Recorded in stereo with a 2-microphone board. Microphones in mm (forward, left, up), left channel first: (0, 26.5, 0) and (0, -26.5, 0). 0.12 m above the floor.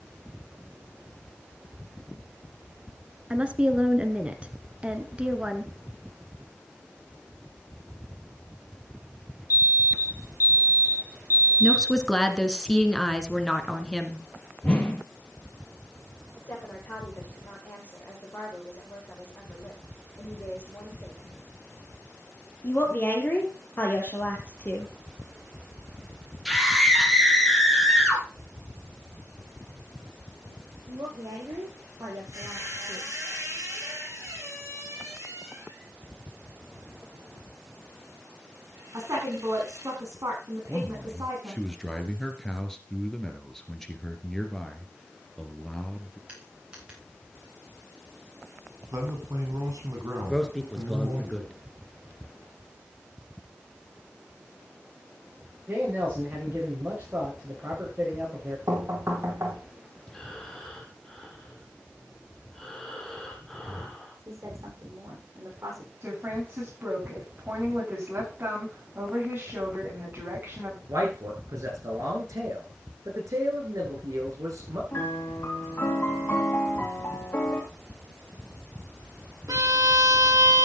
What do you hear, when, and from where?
3.3 s a woman speaking: 20° right (ahead or behind), 1.3 m
9.5 s a fire alarm: 40° right (ahead or behind), 7.5 m
11.6 s a woman speaking: 15° left (ahead or behind), 1.4 m
14.6 s a whoosh: 25° left (ahead or behind), 2 m
16.5 s a woman speaking: 45° left (ahead or behind), 5.5 m
22.6 s a woman speaking: 40° left (ahead or behind), 3 m
26.4 s a scream: centre (ahead or behind), 4 m
30.9 s a woman speaking: 70° right (ahead or behind), 7.5 m
32.3 s a squeak: 55° right (ahead or behind), 6 m
38.9 s a woman speaking: 65° right (ahead or behind), 7 m
40.7 s a man speaking: 10° left (ahead or behind), 1.8 m
46.3 s crushing: 20° right (ahead or behind), 6 m
48.9 s a man speaking: 70° right (ahead or behind), 5.5 m
50.2 s a man speaking: 5° left (ahead or behind), 1.8 m
55.7 s a man speaking: 30° right (ahead or behind), 7.5 m
58.7 s knocking: 55° right (ahead or behind), 3 m
60.1 s breathing: 15° left (ahead or behind), 3.5 m
64.2 s a woman speaking: 60° right (ahead or behind), 6.5 m
66.0 s a woman speaking: 25° right (ahead or behind), 10 m
70.9 s a man speaking: 70° right (ahead or behind), 7 m
74.9 s a piano: 45° left (ahead or behind), 3.5 m
79.5 s a violin: 70° right (ahead or behind), 1.1 m